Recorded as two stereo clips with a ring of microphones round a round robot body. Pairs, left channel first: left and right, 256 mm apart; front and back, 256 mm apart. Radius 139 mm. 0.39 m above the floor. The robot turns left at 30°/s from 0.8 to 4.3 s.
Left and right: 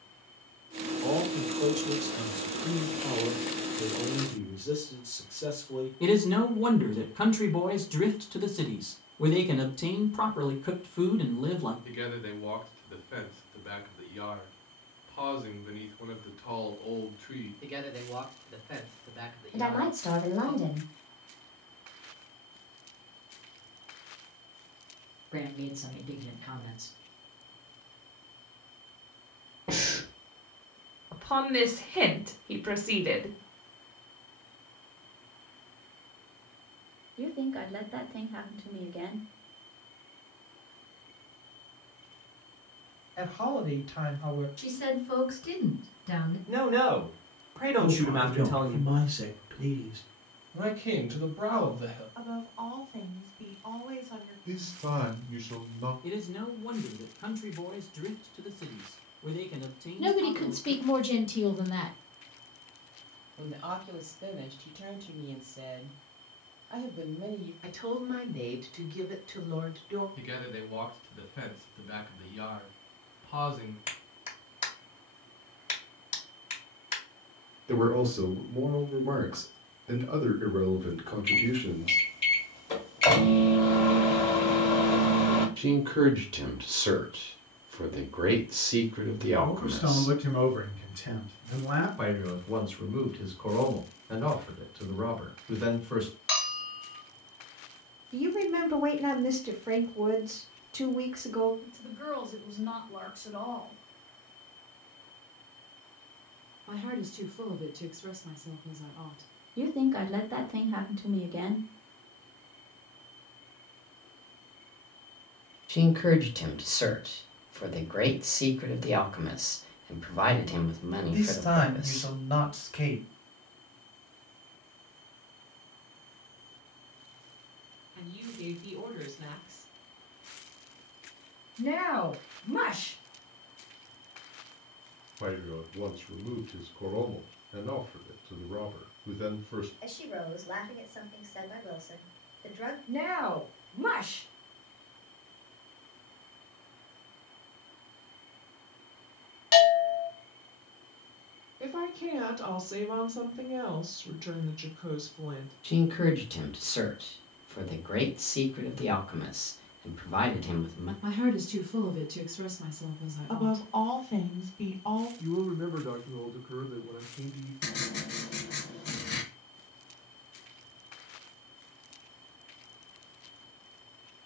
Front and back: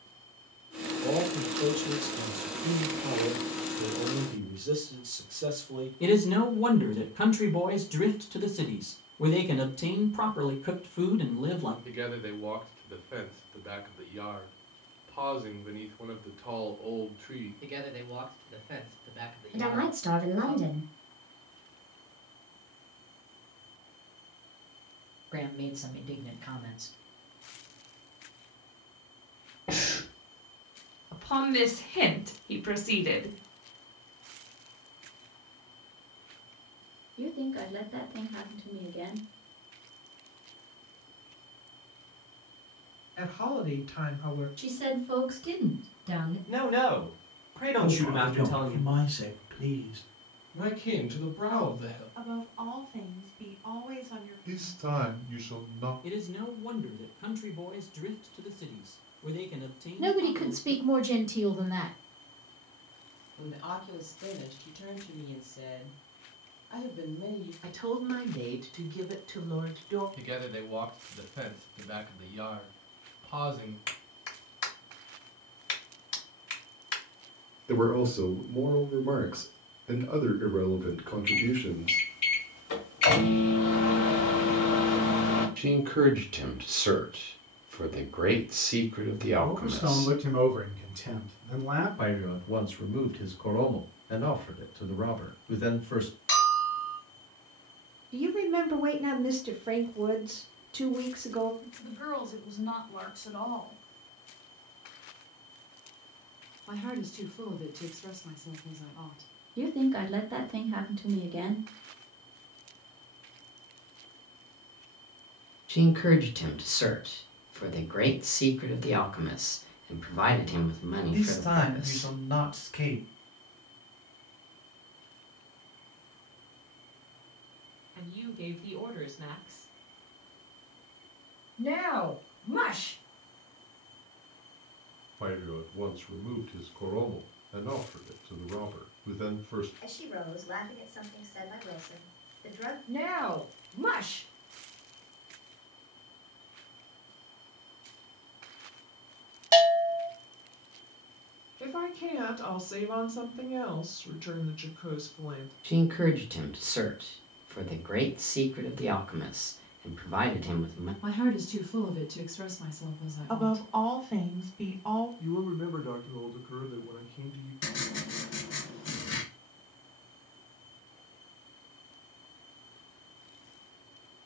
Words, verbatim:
All encroachments on supreme power will only be resisted successfully. It is no wonder that country boys drift to the cities, where they can obtain properly cooked food and live like... Together they walked to the fence at the back of the yard, pausing beneath one of the tall old trees. Together they walked to the fence at the back of the yard. And I might starve in London. Grant made some indignant comments. Upon this hint, he proceeded. You think I'd let that thing happen to me again? At holiday time, however... She said folks didn't, down the... No, no. Pray don't oh, shoot him after don't. telling you... For my sake, please. When I came to the brow of the hill... Above all things, be always on your... This time you shall not... It is no wonder that country boys drift to the cities, where they can obtain... Nobody could speak more genteel than that. When the oculist finished, he turned to me and said... I have been many... I told my maid to give it to Lord Dor... Together they walked to the fence at the back of the yard, pausing... There were also moral remarks and other irrelevant contributions. She encouraged him to search for the great secret of the alchemist. Wolverstone looked him over in contempt, and laughed. Hydro at once removed his coronal and offered it to the robber, who then first... Do you remember waiting on Mister Frank Woods two weeks ago? To the girls, it was not larks at all. My heart is too full of it to express myself as I ought. You think I'd let that thing happen to me again? She encouraged him to search for the great secret of the alchemist and provided him with money this for the time purpose. You shall not escape. And you gave the orders, Max. Now, mush! Hydro at once removed his coronal and offered it to the robber, who then first... As she rose, laughing at something said by Wilson, the drug... Now, mush! If I can't, I'll save on something else, returned the jocose Flint. She encouraged him to search for the great secret of the alchemist and provided him with money. My heart is too full of it to express myself as I ought. Above all things, be all... You will remember, Doctor Oldeker, that when I came to you...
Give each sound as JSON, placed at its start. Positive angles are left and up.
{"t": 1.0, "sound": "a man speaking", "azimuth_deg": -100, "distance_m": 0.9}
{"t": 6.0, "sound": "a man speaking", "azimuth_deg": 40, "distance_m": 1.1}
{"t": 11.8, "sound": "a man speaking", "azimuth_deg": 100, "distance_m": 1.2}
{"t": 17.6, "sound": "a man speaking", "azimuth_deg": 180, "distance_m": 0.8}
{"t": 19.5, "sound": "a woman speaking", "azimuth_deg": 160, "distance_m": 1.1}
{"t": 25.3, "sound": "a man speaking", "azimuth_deg": -130, "distance_m": 1.3}
{"t": 29.7, "sound": "breathing", "azimuth_deg": -45, "distance_m": 1.3}
{"t": 31.1, "sound": "a woman speaking", "azimuth_deg": -10, "distance_m": 1.1}
{"t": 37.2, "sound": "a woman speaking", "azimuth_deg": -160, "distance_m": 1.0}
{"t": 43.2, "sound": "a woman speaking", "azimuth_deg": 20, "distance_m": 1.6}
{"t": 44.6, "sound": "a woman speaking", "azimuth_deg": 120, "distance_m": 1.8}
{"t": 46.5, "sound": "a man speaking", "azimuth_deg": -30, "distance_m": 1.0}
{"t": 47.8, "sound": "a man speaking", "azimuth_deg": -75, "distance_m": 1.4}
{"t": 50.5, "sound": "a man speaking", "azimuth_deg": -15, "distance_m": 1.6}
{"t": 52.1, "sound": "a woman speaking", "azimuth_deg": -170, "distance_m": 1.4}
{"t": 54.5, "sound": "a man speaking", "azimuth_deg": -150, "distance_m": 1.0}
{"t": 56.0, "sound": "a man speaking", "azimuth_deg": 30, "distance_m": 1.0}
{"t": 60.0, "sound": "a woman speaking", "azimuth_deg": 115, "distance_m": 0.8}
{"t": 63.4, "sound": "a woman speaking", "azimuth_deg": -25, "distance_m": 1.3}
{"t": 67.6, "sound": "a woman speaking", "azimuth_deg": -110, "distance_m": 1.2}
{"t": 70.2, "sound": "a man speaking", "azimuth_deg": 110, "distance_m": 1.6}
{"t": 73.9, "sound": "a clap", "azimuth_deg": 35, "distance_m": 1.7}
{"t": 77.7, "sound": "a man speaking", "azimuth_deg": -110, "distance_m": 1.0}
{"t": 81.3, "sound": "a microwave", "azimuth_deg": 25, "distance_m": 1.5}
{"t": 85.6, "sound": "a man speaking", "azimuth_deg": -150, "distance_m": 0.9}
{"t": 89.4, "sound": "a man speaking", "azimuth_deg": 120, "distance_m": 1.7}
{"t": 92.0, "sound": "a man speaking", "azimuth_deg": -5, "distance_m": 1.8}
{"t": 96.3, "sound": "a bell", "azimuth_deg": 40, "distance_m": 1.7}
{"t": 98.1, "sound": "a woman speaking", "azimuth_deg": -145, "distance_m": 0.8}
{"t": 101.6, "sound": "a woman speaking", "azimuth_deg": 10, "distance_m": 1.7}
{"t": 106.7, "sound": "a woman speaking", "azimuth_deg": -80, "distance_m": 0.8}
{"t": 109.6, "sound": "a woman speaking", "azimuth_deg": -140, "distance_m": 0.8}
{"t": 115.7, "sound": "a man speaking", "azimuth_deg": 15, "distance_m": 1.1}
{"t": 121.1, "sound": "a man speaking", "azimuth_deg": 30, "distance_m": 1.8}
{"t": 128.0, "sound": "a woman speaking", "azimuth_deg": -105, "distance_m": 1.3}
{"t": 131.6, "sound": "a woman speaking", "azimuth_deg": 65, "distance_m": 1.5}
{"t": 135.2, "sound": "a man speaking", "azimuth_deg": -130, "distance_m": 1.1}
{"t": 139.8, "sound": "a woman speaking", "azimuth_deg": 20, "distance_m": 1.8}
{"t": 142.9, "sound": "a woman speaking", "azimuth_deg": -165, "distance_m": 0.9}
{"t": 149.5, "sound": "a bell", "azimuth_deg": 105, "distance_m": 1.3}
{"t": 151.6, "sound": "a woman speaking", "azimuth_deg": -40, "distance_m": 0.9}
{"t": 155.6, "sound": "a man speaking", "azimuth_deg": 110, "distance_m": 0.9}
{"t": 161.0, "sound": "a woman speaking", "azimuth_deg": -60, "distance_m": 1.2}
{"t": 163.3, "sound": "a woman speaking", "azimuth_deg": 95, "distance_m": 1.0}
{"t": 165.2, "sound": "a man speaking", "azimuth_deg": -30, "distance_m": 0.8}
{"t": 167.6, "sound": "writing", "azimuth_deg": 40, "distance_m": 0.6}